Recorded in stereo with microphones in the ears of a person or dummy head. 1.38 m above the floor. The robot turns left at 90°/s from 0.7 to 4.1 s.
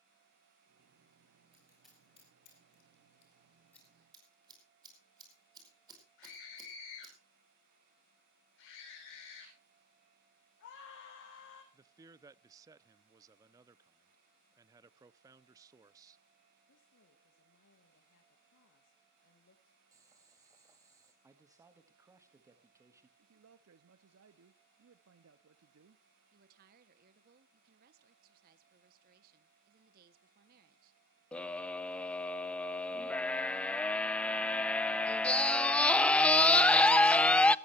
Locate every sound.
1.5 s scissors: 30° right (ahead or behind), 4.5 m; by 7.2 s 20° right (ahead or behind), 4.5 m
6.2 s a scream: 65° left (ahead or behind), 4 m
11.7 s a man speaking: 15° right (ahead or behind), 0.6 m
16.7 s a woman speaking: 70° left (ahead or behind), 2.0 m
19.9 s boiling: 15° right (ahead or behind), 3 m
21.2 s a man speaking: 20° right (ahead or behind), 1.5 m
23.2 s a man speaking: 80° right, 0.9 m
26.3 s a woman speaking: 50° right (ahead or behind), 1.3 m
31.3 s a scream: 10° left (ahead or behind), 0.7 m